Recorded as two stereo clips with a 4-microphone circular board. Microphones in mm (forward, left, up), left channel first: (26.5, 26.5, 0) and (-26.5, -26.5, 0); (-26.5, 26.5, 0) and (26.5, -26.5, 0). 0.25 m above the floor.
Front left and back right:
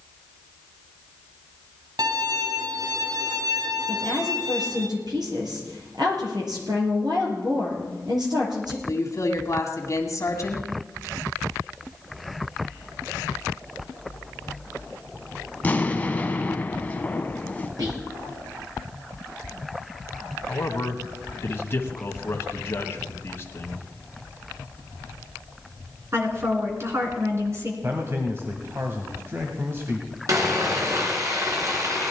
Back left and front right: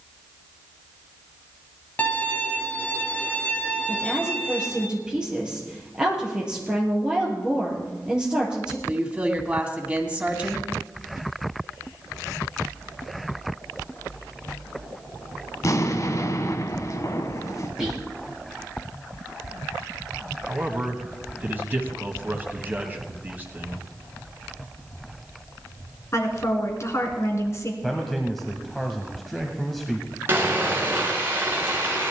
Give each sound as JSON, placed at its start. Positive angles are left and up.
{"t": 2.0, "sound": "a violin", "azimuth_deg": -155, "distance_m": 1.2}
{"t": 3.9, "sound": "a woman speaking", "azimuth_deg": -120, "distance_m": 5.0}
{"t": 8.9, "sound": "a woman speaking", "azimuth_deg": 25, "distance_m": 2.0}
{"t": 15.6, "sound": "an explosion", "azimuth_deg": 110, "distance_m": 1.0}
{"t": 17.8, "sound": "whispering", "azimuth_deg": -125, "distance_m": 7.0}
{"t": 20.5, "sound": "a man speaking", "azimuth_deg": 5, "distance_m": 1.5}
{"t": 26.1, "sound": "a woman speaking", "azimuth_deg": 180, "distance_m": 3.0}
{"t": 27.8, "sound": "a man speaking", "azimuth_deg": -140, "distance_m": 1.5}
{"t": 30.3, "sound": "sawing", "azimuth_deg": -100, "distance_m": 3.0}